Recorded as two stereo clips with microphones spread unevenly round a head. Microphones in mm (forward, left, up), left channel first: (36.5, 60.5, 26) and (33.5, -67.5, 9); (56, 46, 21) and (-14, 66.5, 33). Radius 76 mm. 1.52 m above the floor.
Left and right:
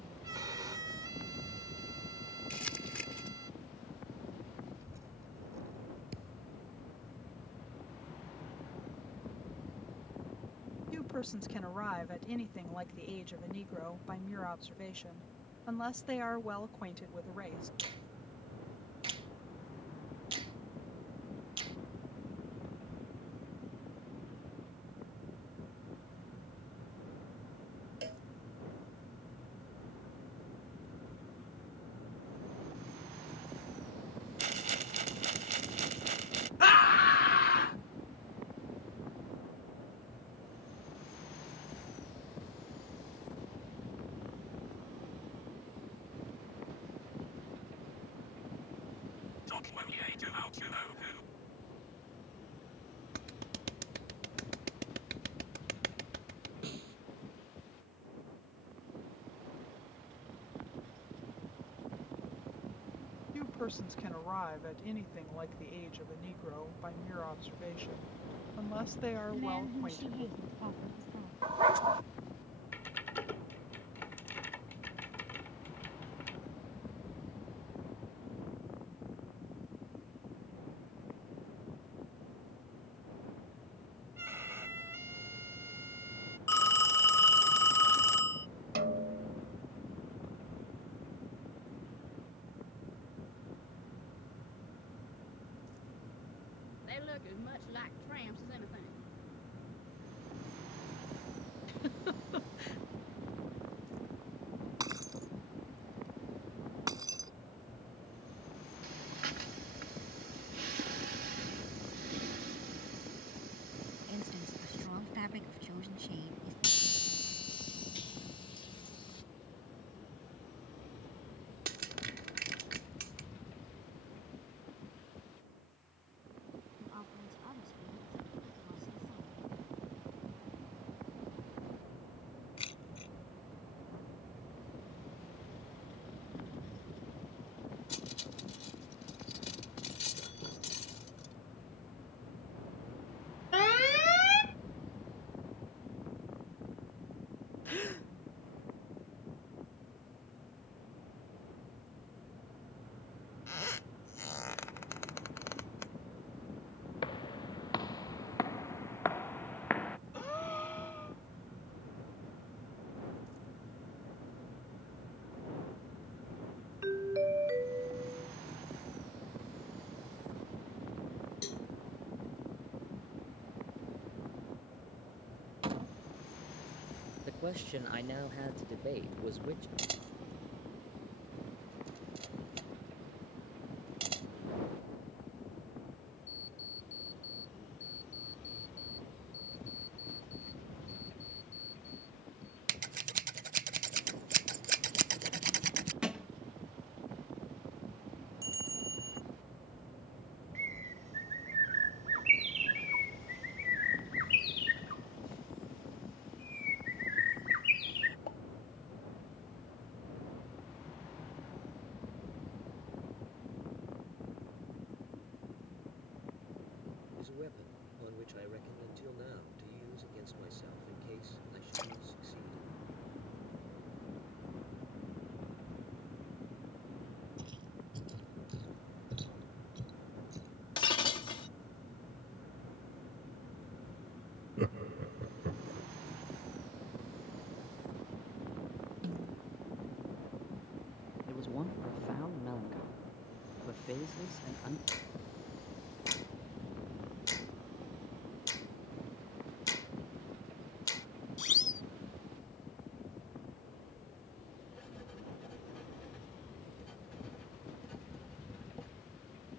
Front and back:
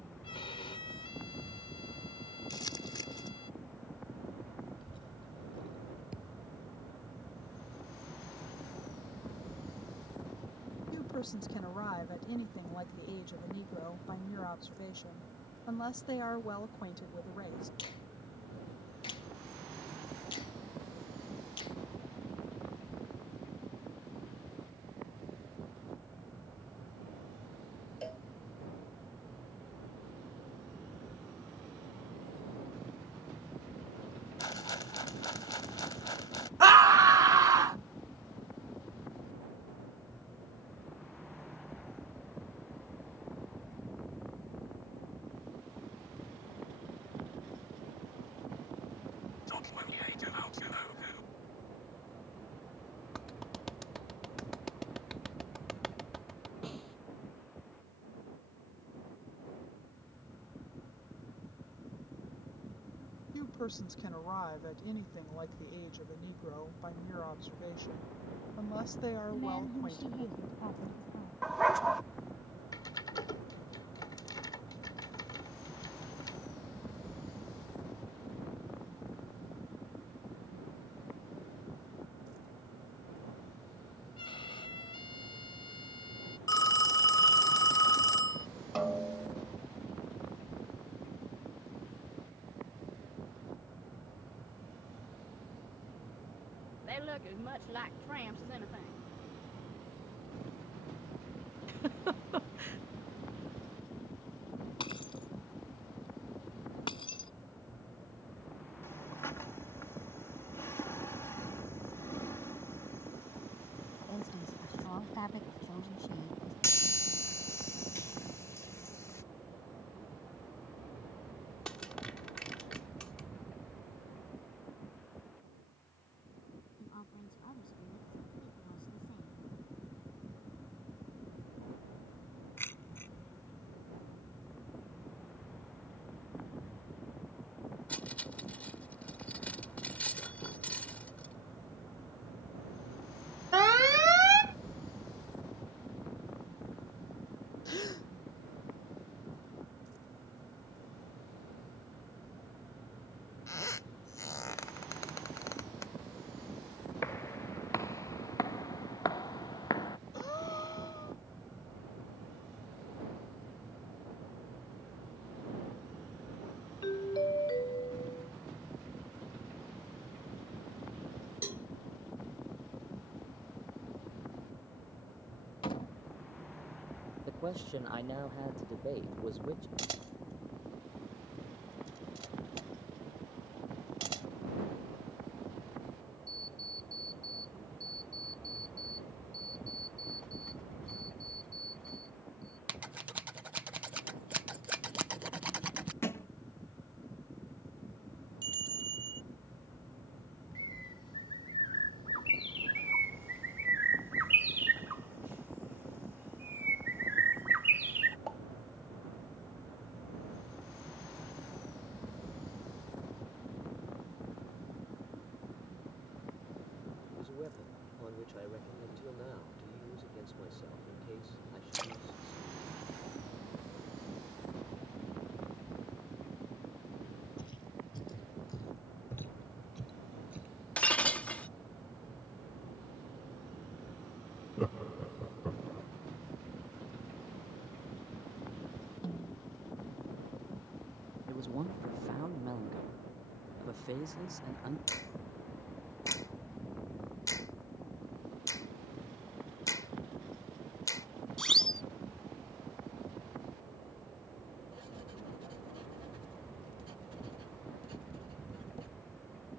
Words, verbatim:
Few persons can arrive at anything like the age of a Negro by mere observation, unless they are well acquainted with the race. Few persons can arrive at anything like the age of a Negro by mere observation, unless they are well acquainted with it. They look as much like tramps as anything. Instance, a strong fabric of chosen shade is operates other spirits with the lusty sun. The question I now had to debate was which is a weapon, one which I reckon until now to use against myself in case I should not succeed. It was one of profound melancholy, of a phaseless and un...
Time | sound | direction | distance
0.2 | a violin | 30° right | ?
2.5 | crumpling | 10° left | ?
4.8 | a child speaking | 25° right | ?
6.1 | a thud | 115° right | ?
10.9 | a woman speaking | 5° left | ?
17.8 | a finger snap | 45° right | ?
28.0 | a cowbell | 100° right | ?
34.4 | a rattle | 75° right | ?
36.6 | a scream | 120° left | ?
49.5 | whispering | 25° left | ?
53.1 | a clap | 105° right | ?
56.6 | a snare drum | 110° right | ?
63.3 | a woman speaking | 10° left | ?
69.3 | a woman speaking | 55° right | ?
71.4 | a dog barking | 125° right | ?
72.7 | typing on a keyboard | 15° left | ?
84.2 | a violin | 20° right | ?
86.5 | a phone ringing | 20° left | ?
88.8 | a snare drum | 110° right | ?
96.8 | a woman speaking | 105° left | ?
101.7 | a giggle | 100° left | ?
104.8 | breaking glass | 30° right | ?
108.8 | breathing | 90° right | ?
114.0 | a woman speaking | 85° right | ?
116.6 | a chime | 35° left | ?
121.7 | crushing | 100° right | ?
126.8 | a woman speaking | 35° right | ?
132.6 | keys jangling | 45° left | ?
137.9 | cutlery clinking | 55° left | ?
143.5 | an alarm | 125° left | ?
147.7 | a gasp | 15° left | ?
153.5 | a squeak | 30° left | ?
157.0 | footsteps | 35° left | ?
160.1 | a gasp | 15° left | ?
166.8 | a doorbell | 30° right | ?
171.4 | a cowbell | 100° left | ?
175.6 | a door slam | 45° right | ?
177.3 | a man speaking | 135° right | ?
179.8 | a camera shutter | 150° right | ?
186.3 | an alarm clock | 65° left | ?
192.7 | scissors | 125° right | ?
196.0 | a thud | straight ahead | ?
198.4 | a bell | 160° right | ?
200.6 | a bird | 60° right | ?
202.8 | a bird | 110° left | ?
208.3 | a pop | 70° left | ?
217.2 | a man speaking | 110° right | ?
221.7 | a splash | 95° left | ?
227.4 | footsteps | 40° right | ?
230.8 | breaking glass | 55° left | ?
234.6 | laughter | 110° right | ?
239.0 | a snare drum | 80° right | ?
241.3 | a man speaking | 165° left | ?
244.9 | a finger snap | 25° left | ?
251.4 | a siren | 65° left | ?
254.7 | writing | 170° left | ?